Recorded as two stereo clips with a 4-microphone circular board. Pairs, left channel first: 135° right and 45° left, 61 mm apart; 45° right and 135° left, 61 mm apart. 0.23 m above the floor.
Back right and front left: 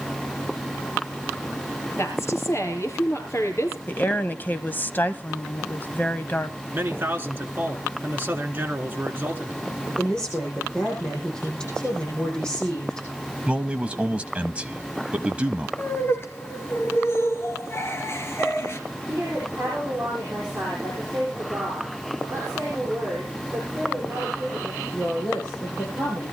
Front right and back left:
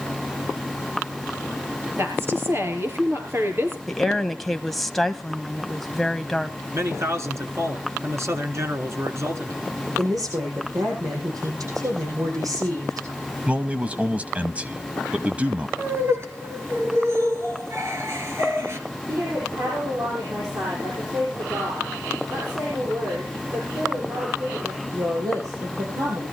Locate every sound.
2.0 s a woman speaking: straight behind, 5 m
3.9 s a woman speaking: 130° right, 1.0 m
6.7 s a man speaking: 100° left, 2.5 m
10.0 s a woman speaking: 150° left, 9.5 m
13.5 s a man speaking: 95° left, 1.1 m
15.8 s laughter: 175° left, 4 m
19.1 s a woman speaking: 110° left, 10 m
24.9 s a woman speaking: 150° left, 7.5 m